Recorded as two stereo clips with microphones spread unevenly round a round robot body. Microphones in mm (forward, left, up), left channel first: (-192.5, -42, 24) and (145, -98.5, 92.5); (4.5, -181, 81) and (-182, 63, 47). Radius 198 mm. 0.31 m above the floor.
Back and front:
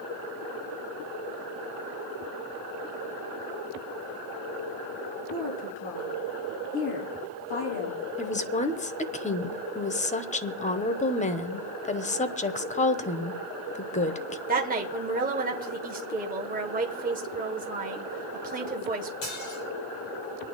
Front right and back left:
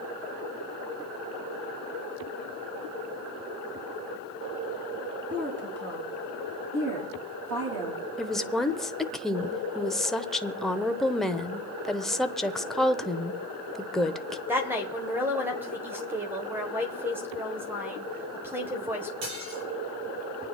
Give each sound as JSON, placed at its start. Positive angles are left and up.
{"t": 5.3, "sound": "a woman speaking", "azimuth_deg": 180, "distance_m": 4.5}
{"t": 6.7, "sound": "a woman speaking", "azimuth_deg": 135, "distance_m": 8.5}
{"t": 8.2, "sound": "a woman speaking", "azimuth_deg": -150, "distance_m": 1.0}
{"t": 14.5, "sound": "a woman speaking", "azimuth_deg": 55, "distance_m": 1.3}
{"t": 19.2, "sound": "dishes clattering", "azimuth_deg": 125, "distance_m": 6.0}